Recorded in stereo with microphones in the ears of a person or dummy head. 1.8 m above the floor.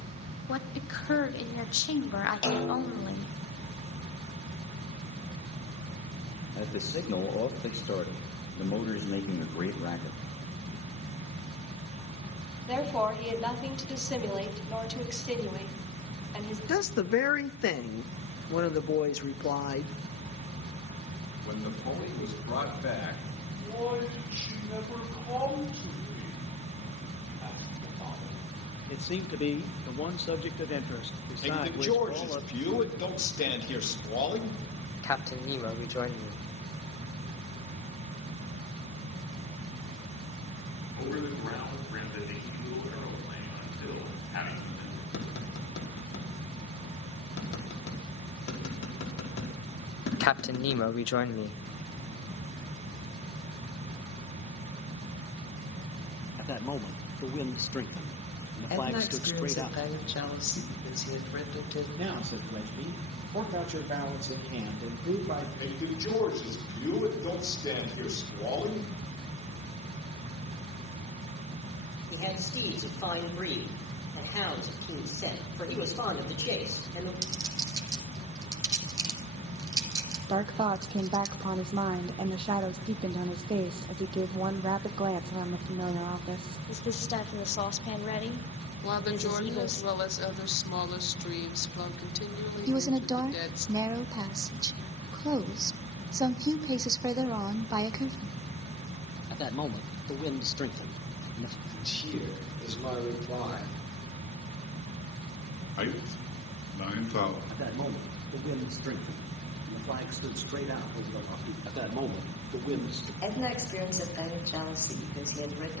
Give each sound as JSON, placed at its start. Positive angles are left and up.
{"t": 0.5, "sound": "a woman speaking", "side_deg": 75, "distance_m": 1.4}
{"t": 2.4, "sound": "a snare drum", "side_deg": 25, "distance_m": 9.5}
{"t": 6.5, "sound": "a man speaking", "side_deg": 40, "distance_m": 1.0}
{"t": 12.7, "sound": "a woman speaking", "side_deg": -5, "distance_m": 3.5}
{"t": 16.7, "sound": "a woman speaking", "side_deg": 60, "distance_m": 0.6}
{"t": 21.4, "sound": "a man speaking", "side_deg": 75, "distance_m": 4.0}
{"t": 23.4, "sound": "a man speaking", "side_deg": -15, "distance_m": 6.5}
{"t": 28.9, "sound": "a man speaking", "side_deg": 35, "distance_m": 0.7}
{"t": 31.4, "sound": "a man speaking", "side_deg": 45, "distance_m": 3.0}
{"t": 35.0, "sound": "a man speaking", "side_deg": 20, "distance_m": 1.2}
{"t": 41.0, "sound": "a man speaking", "side_deg": 80, "distance_m": 5.0}
{"t": 45.1, "sound": "tapping", "side_deg": 65, "distance_m": 4.5}
{"t": 50.2, "sound": "a man speaking", "side_deg": 80, "distance_m": 0.6}
{"t": 56.4, "sound": "a man speaking", "side_deg": 10, "distance_m": 0.9}
{"t": 58.7, "sound": "a woman speaking", "side_deg": 75, "distance_m": 2.0}
{"t": 62.0, "sound": "a man speaking", "side_deg": -40, "distance_m": 2.5}
{"t": 65.6, "sound": "a man speaking", "side_deg": 20, "distance_m": 6.5}
{"t": 72.1, "sound": "a man speaking", "side_deg": 15, "distance_m": 5.5}
{"t": 77.2, "sound": "a clink", "side_deg": -20, "distance_m": 2.5}
{"t": 80.3, "sound": "a woman speaking", "side_deg": -30, "distance_m": 0.6}
{"t": 86.7, "sound": "a woman speaking", "side_deg": 35, "distance_m": 1.2}
{"t": 88.8, "sound": "a woman speaking", "side_deg": 60, "distance_m": 1.2}
{"t": 92.7, "sound": "a woman speaking", "side_deg": -20, "distance_m": 0.8}
{"t": 99.3, "sound": "a man speaking", "side_deg": 25, "distance_m": 0.7}
{"t": 101.7, "sound": "a man speaking", "side_deg": 0, "distance_m": 6.0}
{"t": 105.8, "sound": "a man speaking", "side_deg": 60, "distance_m": 3.0}
{"t": 107.5, "sound": "a man speaking", "side_deg": -75, "distance_m": 1.6}
{"t": 111.7, "sound": "a man speaking", "side_deg": -35, "distance_m": 1.8}
{"t": 113.2, "sound": "a woman speaking", "side_deg": 10, "distance_m": 4.5}